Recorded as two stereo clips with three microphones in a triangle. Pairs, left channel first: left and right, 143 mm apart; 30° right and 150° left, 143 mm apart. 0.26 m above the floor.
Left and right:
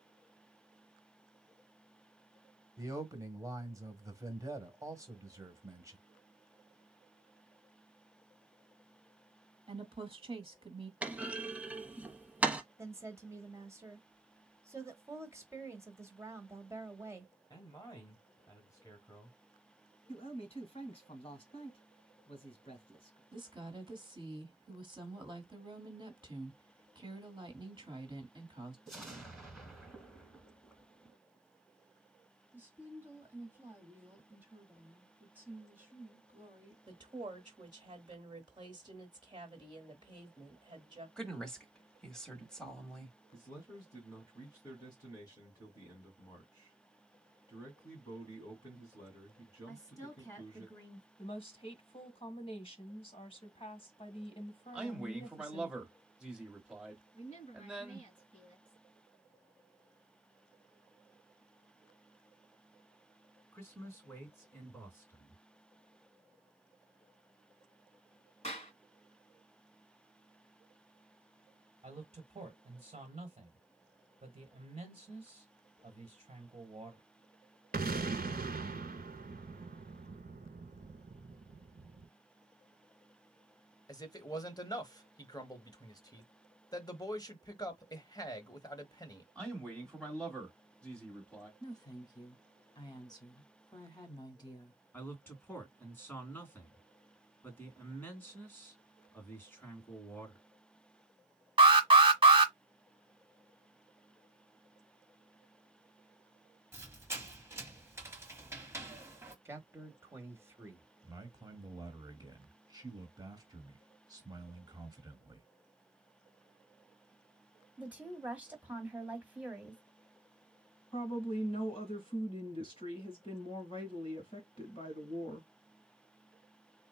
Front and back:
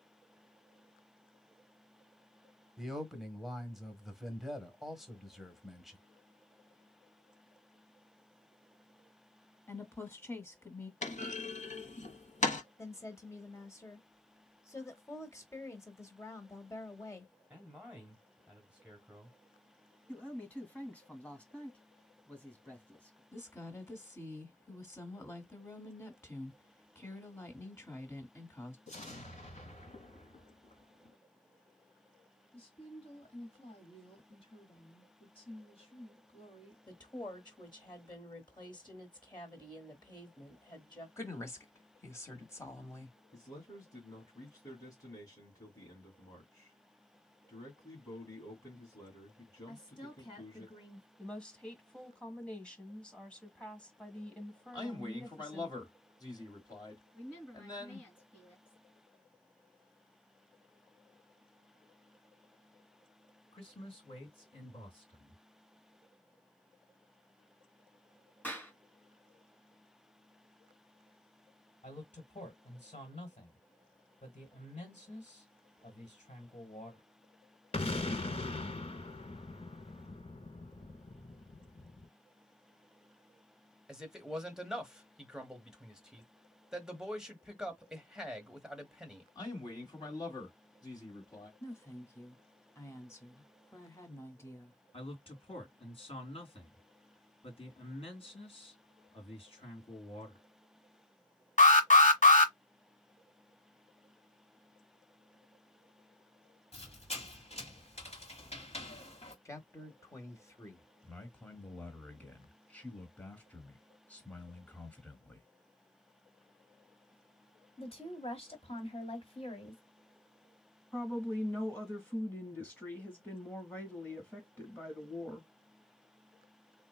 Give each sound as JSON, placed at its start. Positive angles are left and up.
{"t": 2.8, "sound": "a man speaking", "azimuth_deg": -125, "distance_m": 1.1}
{"t": 9.7, "sound": "a woman speaking", "azimuth_deg": -90, "distance_m": 1.3}
{"t": 11.0, "sound": "a clunk", "azimuth_deg": -10, "distance_m": 0.9}
{"t": 12.8, "sound": "a woman speaking", "azimuth_deg": -55, "distance_m": 1.2}
{"t": 17.5, "sound": "a man speaking", "azimuth_deg": 80, "distance_m": 1.6}
{"t": 20.1, "sound": "a man speaking", "azimuth_deg": 50, "distance_m": 2.0}
{"t": 23.3, "sound": "a woman speaking", "azimuth_deg": -80, "distance_m": 1.7}
{"t": 28.9, "sound": "an explosion", "azimuth_deg": 0, "distance_m": 1.9}
{"t": 32.5, "sound": "a woman speaking", "azimuth_deg": -20, "distance_m": 1.5}
{"t": 36.9, "sound": "a woman speaking", "azimuth_deg": -60, "distance_m": 1.5}
{"t": 41.2, "sound": "a woman speaking", "azimuth_deg": 10, "distance_m": 1.4}
{"t": 43.3, "sound": "a man speaking", "azimuth_deg": 30, "distance_m": 2.0}
{"t": 49.7, "sound": "a woman speaking", "azimuth_deg": 25, "distance_m": 3.5}
{"t": 51.2, "sound": "a woman speaking", "azimuth_deg": 50, "distance_m": 1.4}
{"t": 54.7, "sound": "a man speaking", "azimuth_deg": -10, "distance_m": 1.7}
{"t": 57.1, "sound": "a woman speaking", "azimuth_deg": 50, "distance_m": 3.0}
{"t": 63.5, "sound": "a man speaking", "azimuth_deg": 20, "distance_m": 3.5}
{"t": 68.4, "sound": "a clap", "azimuth_deg": 50, "distance_m": 2.5}
{"t": 71.8, "sound": "a man speaking", "azimuth_deg": -55, "distance_m": 1.5}
{"t": 77.7, "sound": "an explosion", "azimuth_deg": -80, "distance_m": 0.7}
{"t": 83.9, "sound": "a man speaking", "azimuth_deg": 70, "distance_m": 1.0}
{"t": 89.3, "sound": "a man speaking", "azimuth_deg": 10, "distance_m": 2.0}
{"t": 91.6, "sound": "a woman speaking", "azimuth_deg": 35, "distance_m": 2.0}
{"t": 94.9, "sound": "a man speaking", "azimuth_deg": 15, "distance_m": 3.0}
{"t": 101.6, "sound": "an alarm", "azimuth_deg": -40, "distance_m": 1.4}
{"t": 106.7, "sound": "a squeak", "azimuth_deg": -25, "distance_m": 1.3}
{"t": 109.5, "sound": "a man speaking", "azimuth_deg": -50, "distance_m": 1.1}
{"t": 111.0, "sound": "a man speaking", "azimuth_deg": -95, "distance_m": 1.7}
{"t": 117.8, "sound": "a woman speaking", "azimuth_deg": -15, "distance_m": 1.9}
{"t": 120.9, "sound": "a woman speaking", "azimuth_deg": 45, "distance_m": 1.7}